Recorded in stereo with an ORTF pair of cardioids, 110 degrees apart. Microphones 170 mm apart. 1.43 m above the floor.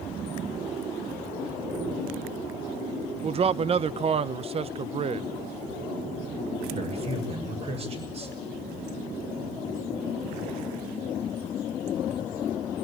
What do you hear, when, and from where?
3.2 s a man speaking: 35° right, 0.8 m
6.7 s a man speaking: 35° right, 7 m